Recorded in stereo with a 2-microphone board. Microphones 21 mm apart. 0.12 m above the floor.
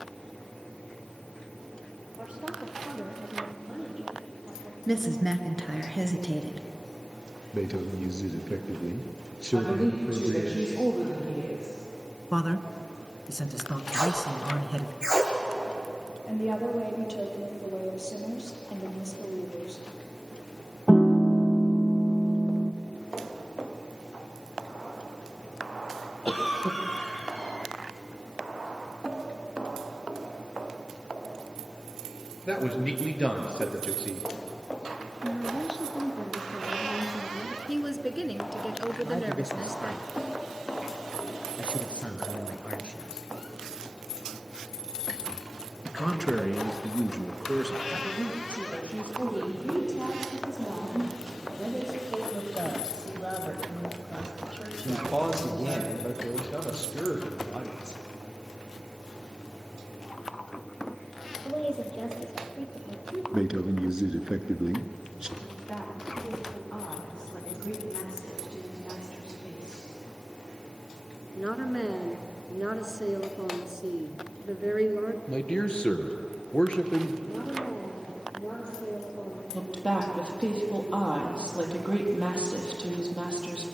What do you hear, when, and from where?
2.2 s a woman speaking: 50° right (ahead or behind), 3 m; by 4.8 s 15° right (ahead or behind), 5.5 m
4.9 s a woman speaking: 5° right (ahead or behind), 2 m
7.5 s a man speaking: 30° left (ahead or behind), 2.5 m
9.5 s a woman speaking: 30° left (ahead or behind), 4.5 m
12.3 s a man speaking: 10° left (ahead or behind), 1.3 m
13.9 s tape being pulled: 40° left (ahead or behind), 4.5 m
16.3 s a woman speaking: 20° left (ahead or behind), 3.5 m
20.9 s a piano: 40° left (ahead or behind), 1.2 m
26.2 s a cough: 70° left (ahead or behind), 3.5 m
32.5 s a man speaking: 45° left (ahead or behind), 2.5 m
35.2 s a woman speaking: 45° right (ahead or behind), 1.5 m
37.7 s a woman speaking: 20° right (ahead or behind), 1.4 m
39.0 s a man speaking: 45° left (ahead or behind), 2.5 m
45.9 s a man speaking: 20° right (ahead or behind), 1.8 m
47.9 s a woman speaking: 65° left (ahead or behind), 6 m
49.2 s a woman speaking: 5° left (ahead or behind), 7.5 m
52.1 s a woman speaking: 45° left (ahead or behind), 4.5 m
54.8 s a man speaking: 30° left (ahead or behind), 3.5 m
61.5 s a woman speaking: 25° left (ahead or behind), 4 m
63.3 s a man speaking: 35° right (ahead or behind), 1.5 m
65.4 s a woman speaking: 45° left (ahead or behind), 10 m
71.3 s a woman speaking: 25° right (ahead or behind), 1.7 m
75.3 s a man speaking: 50° left (ahead or behind), 2.5 m
77.2 s a woman speaking: 65° left (ahead or behind), 4 m
79.5 s a woman speaking: 45° right (ahead or behind), 4.5 m